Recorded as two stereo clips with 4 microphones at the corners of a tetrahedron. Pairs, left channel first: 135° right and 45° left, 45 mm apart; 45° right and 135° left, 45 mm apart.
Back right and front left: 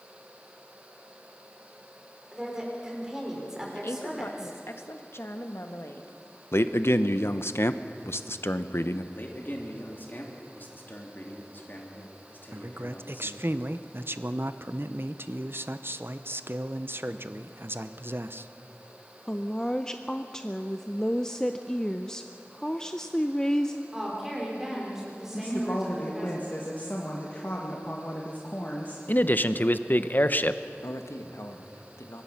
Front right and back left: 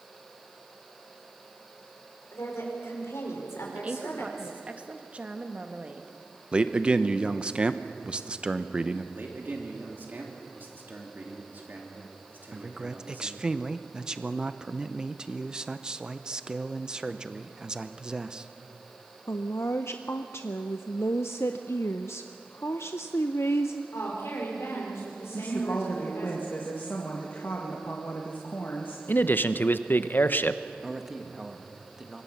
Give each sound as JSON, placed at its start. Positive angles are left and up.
{"t": 2.3, "sound": "a woman speaking", "azimuth_deg": -30, "distance_m": 5.0}
{"t": 3.7, "sound": "a woman speaking", "azimuth_deg": -160, "distance_m": 1.4}
{"t": 6.5, "sound": "a man speaking", "azimuth_deg": -155, "distance_m": 0.8}
{"t": 9.2, "sound": "a man speaking", "azimuth_deg": -175, "distance_m": 3.0}
{"t": 12.5, "sound": "a man speaking", "azimuth_deg": 65, "distance_m": 0.8}
{"t": 19.3, "sound": "a woman speaking", "azimuth_deg": -60, "distance_m": 0.6}
{"t": 23.9, "sound": "a woman speaking", "azimuth_deg": -35, "distance_m": 3.0}
{"t": 25.3, "sound": "a woman speaking", "azimuth_deg": -85, "distance_m": 1.8}
{"t": 29.1, "sound": "a man speaking", "azimuth_deg": -85, "distance_m": 0.8}
{"t": 30.8, "sound": "a man speaking", "azimuth_deg": -140, "distance_m": 1.4}